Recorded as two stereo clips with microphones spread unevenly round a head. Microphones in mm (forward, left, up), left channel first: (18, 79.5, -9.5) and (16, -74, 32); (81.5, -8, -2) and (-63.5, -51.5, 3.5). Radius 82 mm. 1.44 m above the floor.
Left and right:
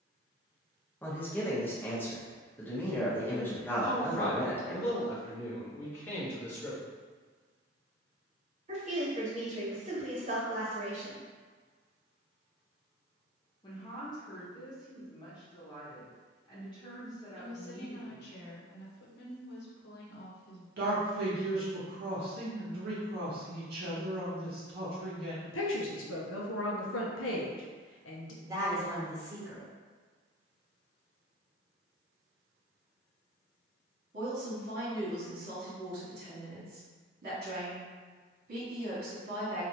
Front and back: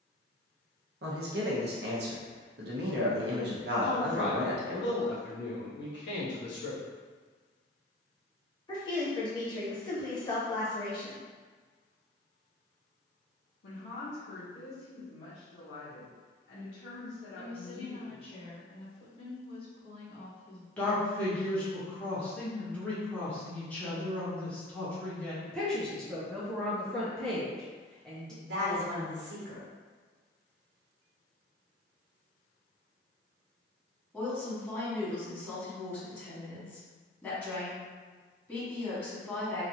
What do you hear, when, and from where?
1.0 s a man speaking: 165° left, 0.8 m
3.8 s a man speaking: 10° left, 1.4 m
8.7 s a woman speaking: 45° right, 1.5 m
13.6 s a woman speaking: 30° left, 1.0 m
17.4 s a woman speaking: 75° left, 0.8 m
20.8 s a man speaking: 65° right, 1.0 m
25.4 s a woman speaking: 105° left, 0.6 m
28.4 s a woman speaking: 165° right, 1.2 m
34.1 s a woman speaking: 60° right, 1.4 m